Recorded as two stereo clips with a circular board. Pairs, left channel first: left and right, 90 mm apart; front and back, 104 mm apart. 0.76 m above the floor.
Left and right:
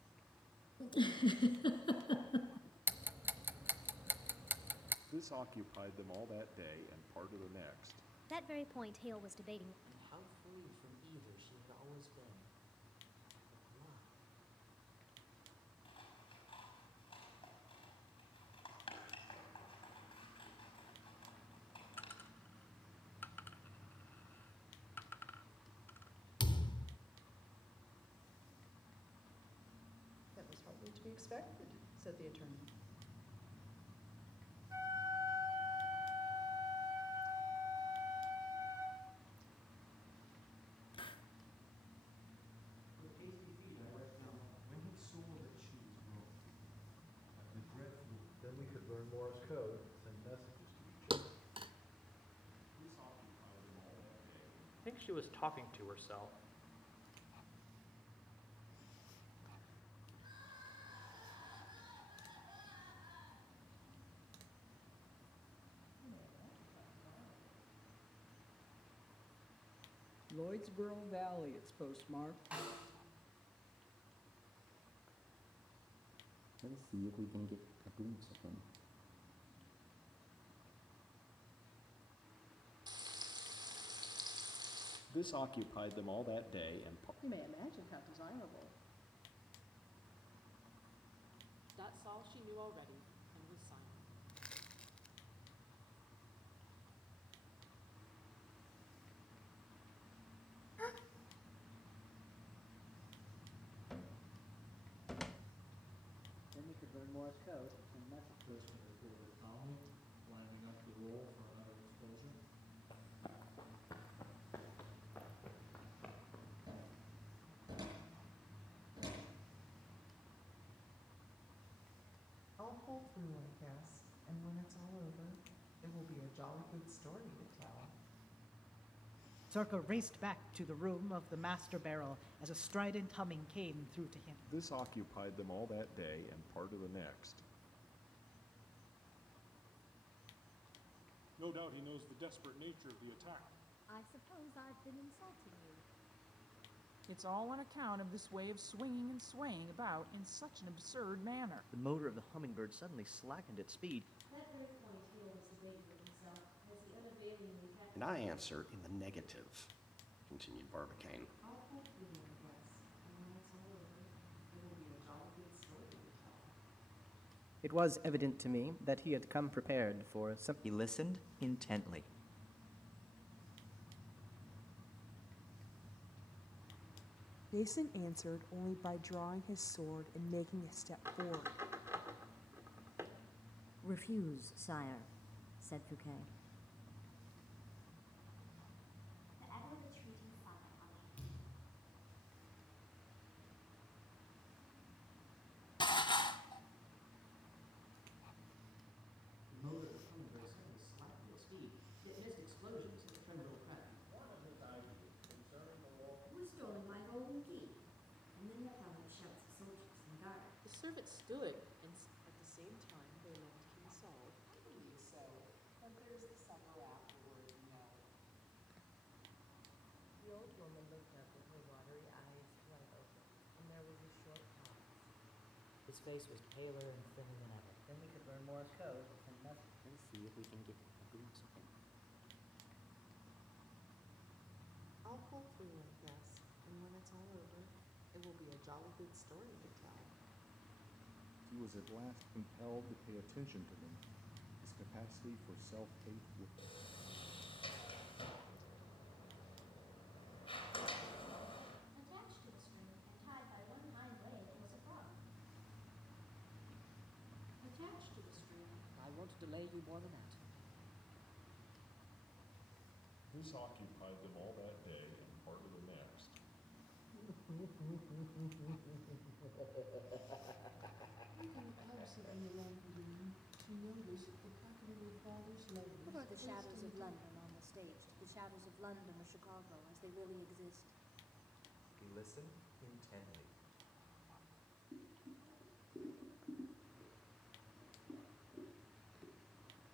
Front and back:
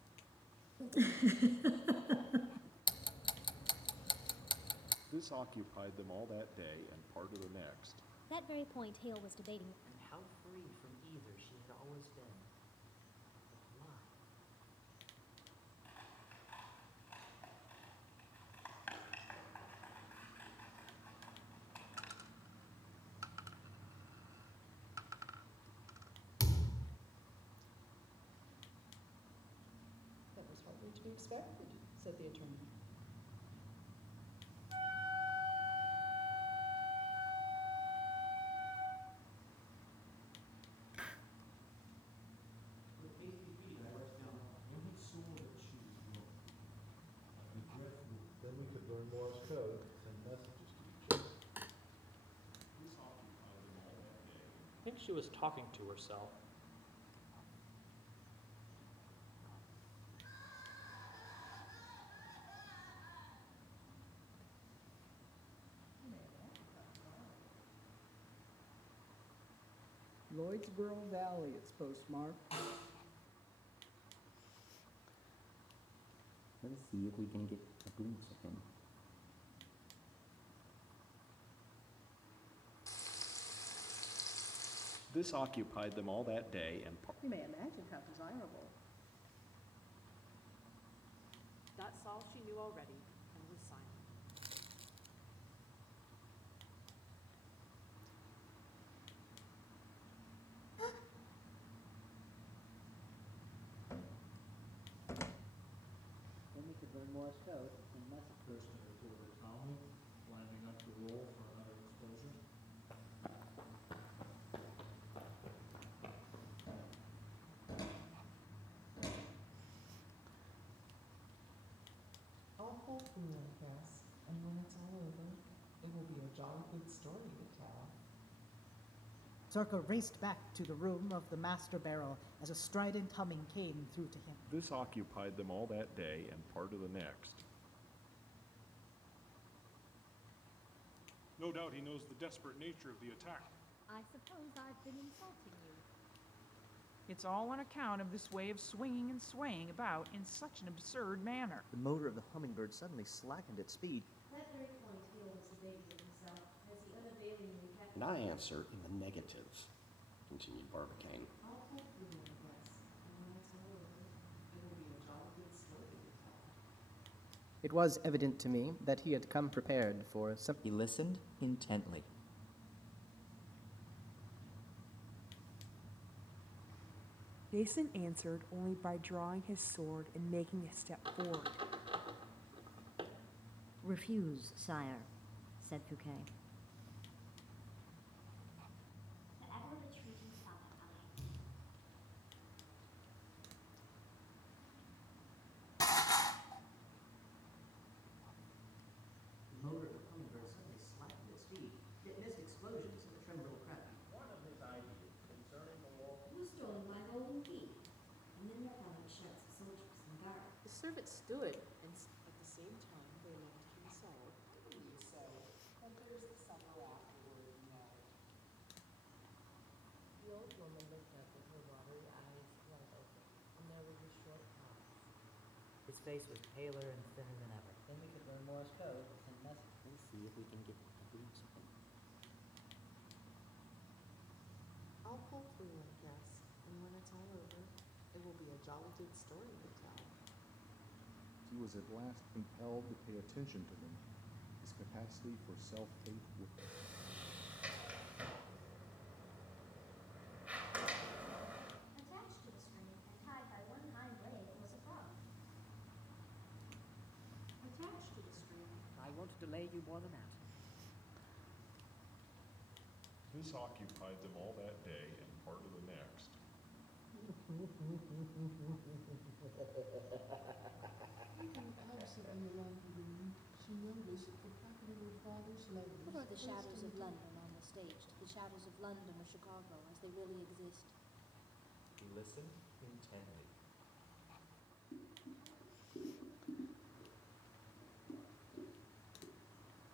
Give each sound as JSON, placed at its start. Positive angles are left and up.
{"t": 0.8, "sound": "a giggle", "azimuth_deg": 115, "distance_m": 2.0}
{"t": 2.9, "sound": "ticking", "azimuth_deg": -25, "distance_m": 0.8}
{"t": 5.1, "sound": "a man speaking", "azimuth_deg": -135, "distance_m": 1.2}
{"t": 8.3, "sound": "a woman speaking", "azimuth_deg": -5, "distance_m": 0.6}
{"t": 9.8, "sound": "a man speaking", "azimuth_deg": -75, "distance_m": 3.0}
{"t": 15.8, "sound": "scissors", "azimuth_deg": 70, "distance_m": 5.5}
{"t": 22.0, "sound": "a dropped coin", "azimuth_deg": 140, "distance_m": 0.8}
{"t": 26.4, "sound": "a thud", "azimuth_deg": 55, "distance_m": 1.0}
{"t": 30.4, "sound": "a woman speaking", "azimuth_deg": -175, "distance_m": 4.0}
{"t": 34.7, "sound": "a flute", "azimuth_deg": -145, "distance_m": 3.0}
{"t": 40.9, "sound": "a hiss", "azimuth_deg": 100, "distance_m": 0.9}
{"t": 43.0, "sound": "a man speaking", "azimuth_deg": 35, "distance_m": 9.0}
{"t": 44.6, "sound": "a man speaking", "azimuth_deg": -10, "distance_m": 4.5}
{"t": 48.4, "sound": "a man speaking", "azimuth_deg": 160, "distance_m": 3.0}
{"t": 51.1, "sound": "a thud", "azimuth_deg": -110, "distance_m": 1.0}
{"t": 52.7, "sound": "a man speaking", "azimuth_deg": -30, "distance_m": 5.5}
{"t": 54.9, "sound": "a man speaking", "azimuth_deg": 160, "distance_m": 1.7}
{"t": 60.1, "sound": "crying", "azimuth_deg": -60, "distance_m": 8.5}
{"t": 66.0, "sound": "a woman speaking", "azimuth_deg": 60, "distance_m": 5.5}
{"t": 70.3, "sound": "a woman speaking", "azimuth_deg": 170, "distance_m": 1.0}
{"t": 72.5, "sound": "a snare drum", "azimuth_deg": -15, "distance_m": 6.0}
{"t": 76.6, "sound": "a man speaking", "azimuth_deg": -60, "distance_m": 1.5}
{"t": 82.9, "sound": "frying", "azimuth_deg": -55, "distance_m": 2.5}
{"t": 85.1, "sound": "a man speaking", "azimuth_deg": 85, "distance_m": 1.3}
{"t": 87.2, "sound": "a woman speaking", "azimuth_deg": 60, "distance_m": 1.8}
{"t": 91.8, "sound": "a woman speaking", "azimuth_deg": -65, "distance_m": 2.0}
{"t": 94.3, "sound": "crushing", "azimuth_deg": 165, "distance_m": 0.7}
{"t": 100.8, "sound": "a gasp", "azimuth_deg": 20, "distance_m": 1.1}
{"t": 103.9, "sound": "a cupboard door", "azimuth_deg": 5, "distance_m": 0.9}
{"t": 106.5, "sound": "a man speaking", "azimuth_deg": 160, "distance_m": 1.8}
{"t": 108.5, "sound": "a man speaking", "azimuth_deg": -50, "distance_m": 9.0}
{"t": 112.9, "sound": "running footsteps", "azimuth_deg": 60, "distance_m": 4.0}
{"t": 116.7, "sound": "a cupboard door", "azimuth_deg": -50, "distance_m": 8.5}
{"t": 122.6, "sound": "a woman speaking", "azimuth_deg": 170, "distance_m": 3.5}
{"t": 129.5, "sound": "a man speaking", "azimuth_deg": -15, "distance_m": 0.8}
{"t": 134.5, "sound": "a man speaking", "azimuth_deg": 115, "distance_m": 0.9}
{"t": 141.4, "sound": "a man speaking", "azimuth_deg": -85, "distance_m": 1.3}
{"t": 143.9, "sound": "a woman speaking", "azimuth_deg": 65, "distance_m": 0.9}
{"t": 147.1, "sound": "a woman speaking", "azimuth_deg": -75, "distance_m": 0.6}
{"t": 151.7, "sound": "a man speaking", "azimuth_deg": -25, "distance_m": 0.7}
{"t": 154.3, "sound": "a woman speaking", "azimuth_deg": -50, "distance_m": 8.5}
{"t": 157.9, "sound": "a man speaking", "azimuth_deg": 5, "distance_m": 1.6}
{"t": 161.4, "sound": "a woman speaking", "azimuth_deg": -20, "distance_m": 8.5}
{"t": 167.6, "sound": "a man speaking", "azimuth_deg": -140, "distance_m": 0.6}
{"t": 170.6, "sound": "a man speaking", "azimuth_deg": 10, "distance_m": 0.8}
{"t": 177.5, "sound": "a woman speaking", "azimuth_deg": 115, "distance_m": 0.6}
{"t": 181.1, "sound": "a squeak", "azimuth_deg": -150, "distance_m": 1.7}
{"t": 183.8, "sound": "a woman speaking", "azimuth_deg": 115, "distance_m": 0.7}
{"t": 189.4, "sound": "a woman speaking", "azimuth_deg": 35, "distance_m": 8.0}
{"t": 191.2, "sound": "a thud", "azimuth_deg": 15, "distance_m": 7.5}
{"t": 195.8, "sound": "dishes clattering", "azimuth_deg": 55, "distance_m": 0.9}
{"t": 199.5, "sound": "a man speaking", "azimuth_deg": -60, "distance_m": 7.5}
{"t": 204.1, "sound": "a man speaking", "azimuth_deg": -85, "distance_m": 4.5}
{"t": 206.3, "sound": "a woman speaking", "azimuth_deg": -25, "distance_m": 8.0}
{"t": 210.7, "sound": "a woman speaking", "azimuth_deg": -125, "distance_m": 1.9}
{"t": 212.2, "sound": "a woman speaking", "azimuth_deg": -170, "distance_m": 2.5}
{"t": 214.5, "sound": "a woman speaking", "azimuth_deg": -140, "distance_m": 6.5}
{"t": 220.2, "sound": "a woman speaking", "azimuth_deg": 145, "distance_m": 2.5}
{"t": 225.9, "sound": "a man speaking", "azimuth_deg": 110, "distance_m": 2.5}
{"t": 227.9, "sound": "a man speaking", "azimuth_deg": -20, "distance_m": 3.5}
{"t": 229.8, "sound": "a man speaking", "azimuth_deg": 5, "distance_m": 1.5}
{"t": 235.0, "sound": "a woman speaking", "azimuth_deg": -45, "distance_m": 2.5}
{"t": 241.5, "sound": "a man speaking", "azimuth_deg": -135, "distance_m": 0.7}
{"t": 246.6, "sound": "a sliding door", "azimuth_deg": 100, "distance_m": 3.5}
{"t": 251.9, "sound": "a woman speaking", "azimuth_deg": -60, "distance_m": 7.5}
{"t": 257.6, "sound": "a woman speaking", "azimuth_deg": -115, "distance_m": 7.0}
{"t": 259.0, "sound": "a man speaking", "azimuth_deg": -70, "distance_m": 1.3}
{"t": 263.3, "sound": "a man speaking", "azimuth_deg": 85, "distance_m": 3.5}
{"t": 267.1, "sound": "laughter", "azimuth_deg": 135, "distance_m": 2.5}
{"t": 271.4, "sound": "a woman speaking", "azimuth_deg": -130, "distance_m": 3.5}
{"t": 276.1, "sound": "a woman speaking", "azimuth_deg": -145, "distance_m": 1.9}
{"t": 282.0, "sound": "a man speaking", "azimuth_deg": 35, "distance_m": 3.5}
{"t": 284.9, "sound": "boiling", "azimuth_deg": -20, "distance_m": 6.5}